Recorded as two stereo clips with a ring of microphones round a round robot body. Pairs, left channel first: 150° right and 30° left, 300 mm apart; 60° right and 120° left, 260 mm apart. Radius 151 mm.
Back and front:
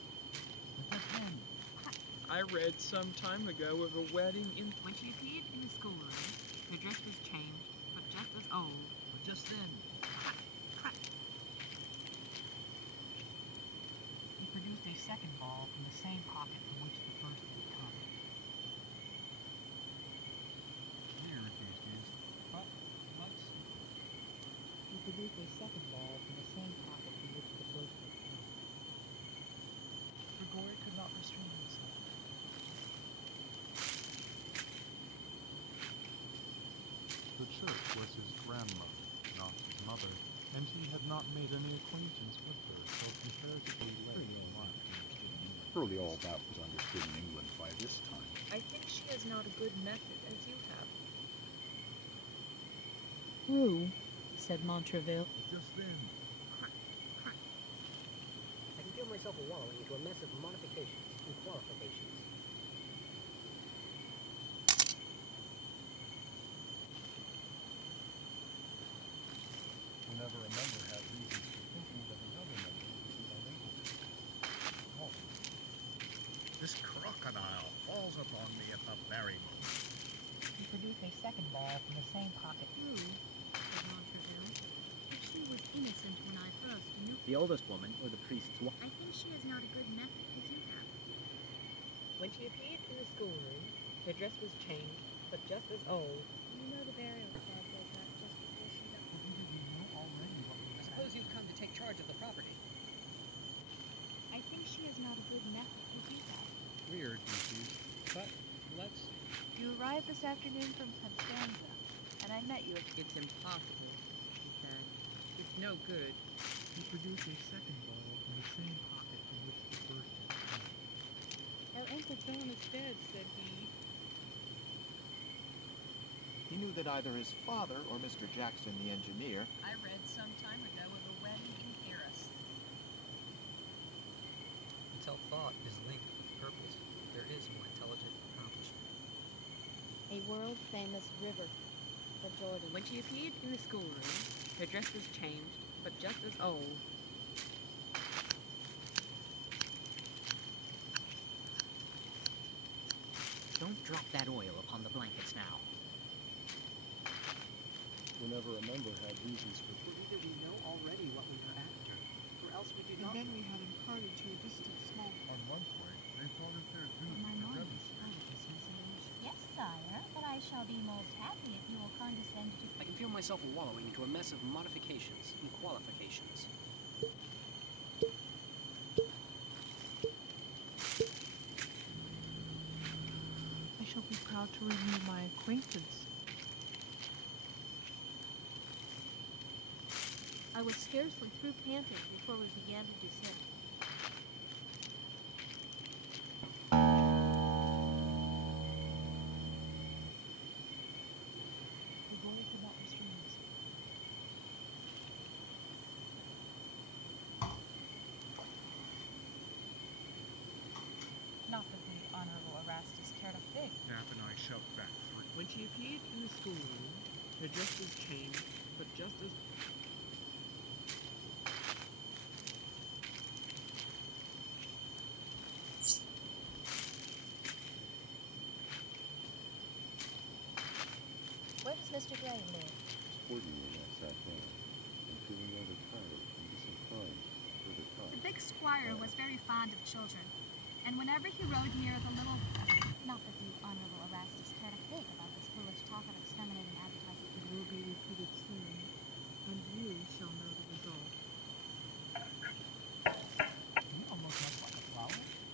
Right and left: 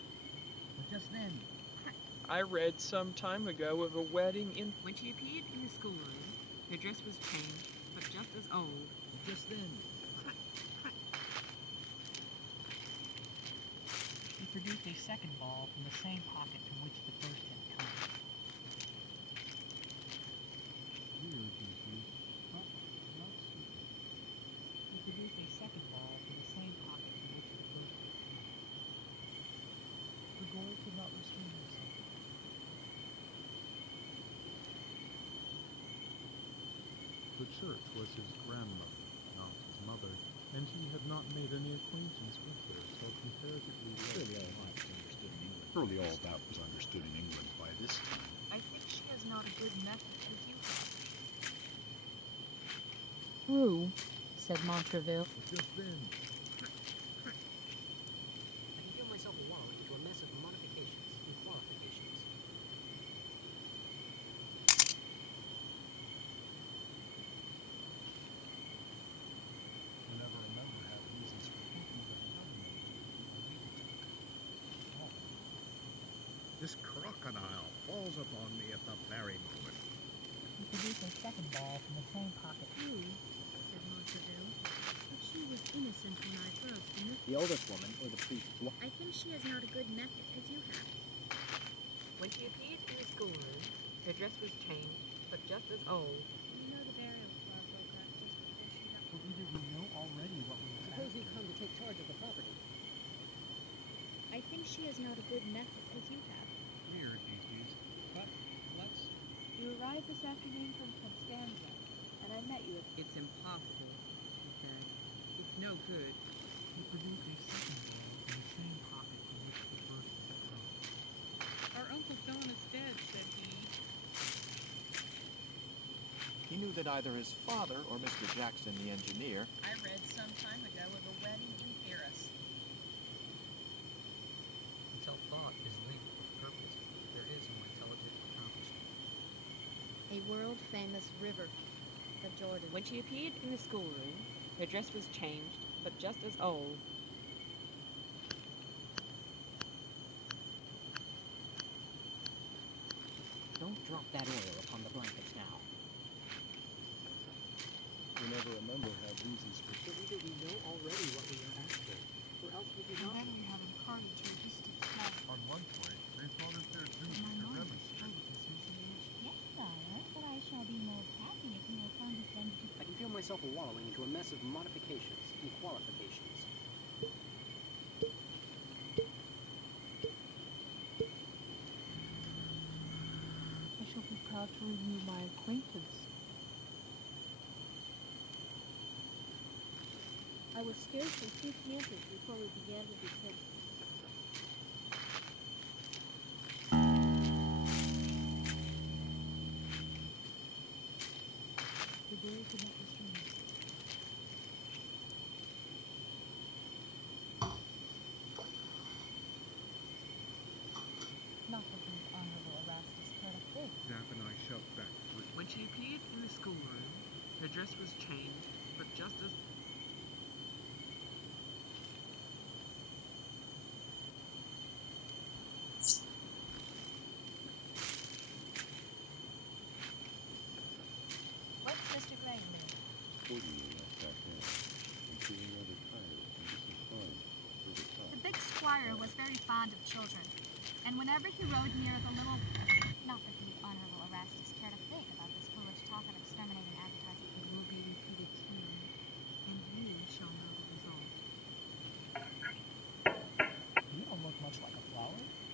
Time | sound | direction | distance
0.8 | a man speaking | 165° left | ?
2.2 | a woman speaking | 150° right | ?
4.8 | a woman speaking | 110° right | ?
9.1 | a man speaking | 10° left | ?
14.4 | a man speaking | 120° right | ?
21.2 | a man speaking | 50° left | ?
24.9 | a man speaking | 75° right | ?
30.4 | a woman speaking | 45° left | ?
37.4 | a man speaking | 5° right | ?
44.1 | a man speaking | 110° right | ?
45.8 | a man speaking | 70° right | ?
48.5 | a woman speaking | 85° left | ?
53.5 | a woman speaking | 175° left | ?
55.4 | a man speaking | straight ahead | ?
58.8 | a man speaking | 125° left | ?
64.7 | a camera shutter | 45° right | ?
70.1 | a man speaking | 115° left | ?
76.6 | a man speaking | 30° left | ?
80.6 | a man speaking | 25° left | ?
82.8 | a woman speaking | 65° left | ?
87.3 | a man speaking | 5° left | ?
88.8 | a woman speaking | 170° left | ?
92.2 | a woman speaking | 145° left | ?
96.5 | a woman speaking | 145° left | ?
99.1 | a man speaking | 155° right | ?
100.8 | a man speaking | 40° left | ?
104.3 | a woman speaking | 110° right | ?
106.9 | a man speaking | 125° left | ?
109.6 | a woman speaking | 10° left | ?
113.0 | a woman speaking | 75° left | ?
116.8 | a man speaking | 90° left | ?
121.7 | a woman speaking | 80° right | ?
126.5 | a man speaking | 160° left | ?
129.6 | a woman speaking | 165° left | ?
134.9 | a man speaking | 75° left | ?
140.1 | a woman speaking | 150° left | ?
142.7 | a woman speaking | 175° left | ?
148.3 | scissors | 30° left | ?
153.6 | a man speaking | 60° left | ?
158.2 | a man speaking | 25° right | ?
159.9 | a man speaking | 25° left | ?
163.0 | a woman speaking | 35° right | ?
165.3 | a man speaking | 150° left | ?
167.1 | a woman speaking | 15° right | ?
169.2 | a woman speaking | 50° left | ?
172.8 | a man speaking | 20° left | ?
177.0 | a pop | 80° left | ?
181.9 | a microwave | 40° right | ?
183.8 | a woman speaking | 50° left | ?
190.5 | a woman speaking | 50° left | ?
196.7 | a guitar | 65° left | ?
202.1 | a woman speaking | 5° left | ?
207.4 | dishes clattering | 165° right | ?
211.5 | a woman speaking | 45° left | ?
213.9 | a man speaking | 25° left | ?
215.3 | a woman speaking | 85° right | ?
225.3 | a bird | 45° right | ?
231.6 | a woman speaking | 105° left | ?
233.3 | a man speaking | 85° left | ?
238.1 | a woman speaking | 155° left | ?
241.4 | a microwave | 165° left | ?
243.0 | a woman speaking | 50° right | ?
247.3 | a woman speaking | 50° right | ?
252.2 | hammering | 145° right | ?
253.9 | a man speaking | 120° right | ?